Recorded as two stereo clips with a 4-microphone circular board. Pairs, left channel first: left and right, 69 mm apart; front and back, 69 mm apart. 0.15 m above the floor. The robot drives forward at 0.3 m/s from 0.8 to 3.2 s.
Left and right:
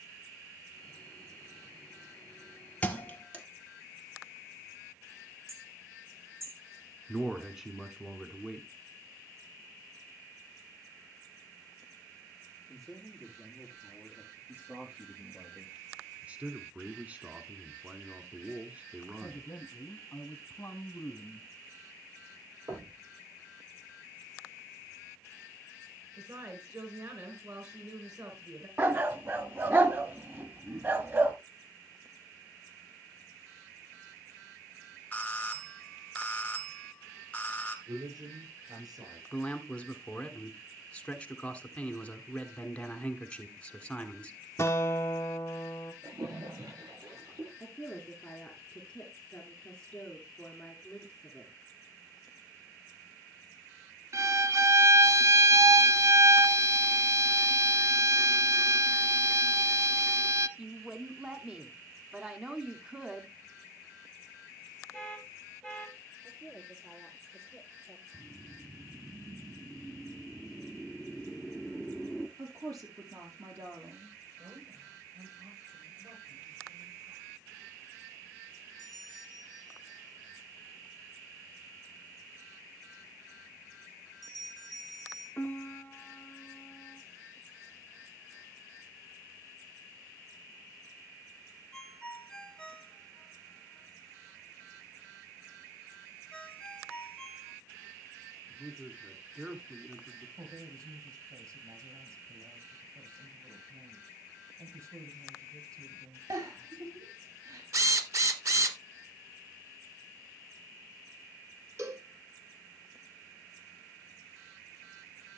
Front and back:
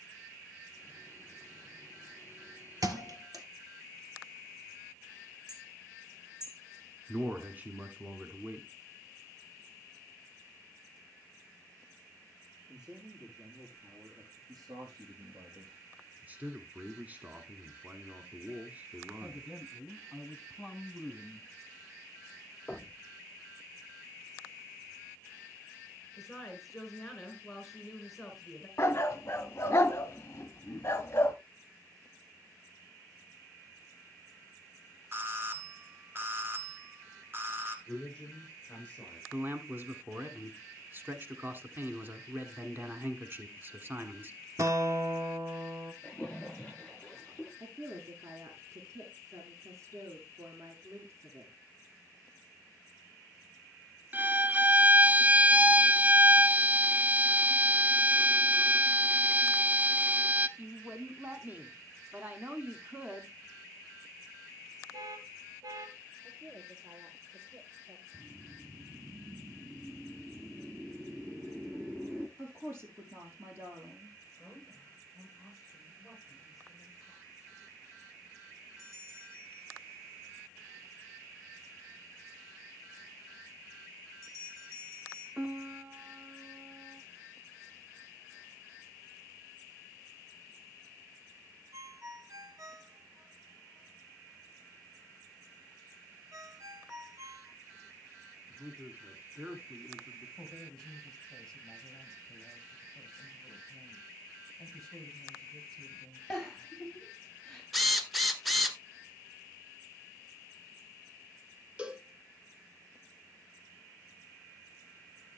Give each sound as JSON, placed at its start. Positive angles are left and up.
{"t": 2.8, "sound": "a thud", "azimuth_deg": 155, "distance_m": 1.4}
{"t": 5.5, "sound": "hammering", "azimuth_deg": 170, "distance_m": 5.0}
{"t": 7.1, "sound": "a man speaking", "azimuth_deg": -165, "distance_m": 1.1}
{"t": 12.7, "sound": "a man speaking", "azimuth_deg": 175, "distance_m": 4.0}
{"t": 14.5, "sound": "a man speaking", "azimuth_deg": -160, "distance_m": 5.0}
{"t": 16.2, "sound": "a man speaking", "azimuth_deg": -140, "distance_m": 1.1}
{"t": 19.2, "sound": "a man speaking", "azimuth_deg": 80, "distance_m": 1.2}
{"t": 22.7, "sound": "knocking", "azimuth_deg": -65, "distance_m": 3.5}
{"t": 26.2, "sound": "a woman speaking", "azimuth_deg": -85, "distance_m": 1.8}
{"t": 28.8, "sound": "a dog barking", "azimuth_deg": -40, "distance_m": 0.8}
{"t": 35.1, "sound": "a doorbell", "azimuth_deg": 145, "distance_m": 1.9}
{"t": 37.9, "sound": "a man speaking", "azimuth_deg": -75, "distance_m": 7.5}
{"t": 39.3, "sound": "a man speaking", "azimuth_deg": 150, "distance_m": 1.3}
{"t": 44.6, "sound": "a guitar", "azimuth_deg": 135, "distance_m": 1.0}
{"t": 46.0, "sound": "a splash", "azimuth_deg": -75, "distance_m": 8.0}
{"t": 47.6, "sound": "a woman speaking", "azimuth_deg": 165, "distance_m": 2.0}
{"t": 54.1, "sound": "a violin", "azimuth_deg": -120, "distance_m": 0.5}
{"t": 60.6, "sound": "a woman speaking", "azimuth_deg": -155, "distance_m": 1.3}
{"t": 64.9, "sound": "an alarm", "azimuth_deg": 175, "distance_m": 4.0}
{"t": 66.2, "sound": "a woman speaking", "azimuth_deg": -160, "distance_m": 6.5}
{"t": 68.1, "sound": "a whoosh", "azimuth_deg": -160, "distance_m": 0.8}
{"t": 72.4, "sound": "a woman speaking", "azimuth_deg": -125, "distance_m": 4.0}
{"t": 74.4, "sound": "a woman speaking", "azimuth_deg": -95, "distance_m": 7.5}
{"t": 78.8, "sound": "a bell", "azimuth_deg": -85, "distance_m": 4.0}
{"t": 85.4, "sound": "a piano", "azimuth_deg": 130, "distance_m": 0.5}
{"t": 91.7, "sound": "a ringtone", "azimuth_deg": 165, "distance_m": 1.4}
{"t": 98.5, "sound": "a man speaking", "azimuth_deg": -145, "distance_m": 1.5}
{"t": 100.4, "sound": "a woman speaking", "azimuth_deg": -80, "distance_m": 2.5}
{"t": 106.3, "sound": "a giggle", "azimuth_deg": -80, "distance_m": 3.5}
{"t": 107.7, "sound": "a drill", "azimuth_deg": -90, "distance_m": 1.2}
{"t": 111.8, "sound": "a cowbell", "azimuth_deg": -110, "distance_m": 1.7}